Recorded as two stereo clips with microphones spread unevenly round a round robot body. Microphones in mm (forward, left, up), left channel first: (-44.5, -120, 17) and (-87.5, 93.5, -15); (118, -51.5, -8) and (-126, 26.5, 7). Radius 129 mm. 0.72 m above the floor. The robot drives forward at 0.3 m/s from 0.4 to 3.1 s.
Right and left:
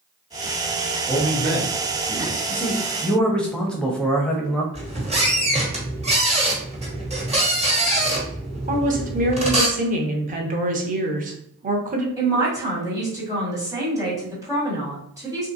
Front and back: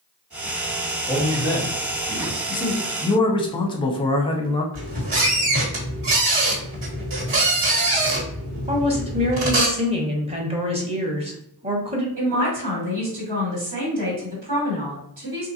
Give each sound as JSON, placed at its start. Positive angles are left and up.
{"t": 1.1, "sound": "a man speaking", "azimuth_deg": 75, "distance_m": 1.0}
{"t": 2.5, "sound": "a man speaking", "azimuth_deg": 10, "distance_m": 0.7}
{"t": 4.7, "sound": "a squeak", "azimuth_deg": 165, "distance_m": 1.8}
{"t": 8.7, "sound": "a woman speaking", "azimuth_deg": 100, "distance_m": 0.8}
{"t": 12.2, "sound": "a man speaking", "azimuth_deg": 175, "distance_m": 1.9}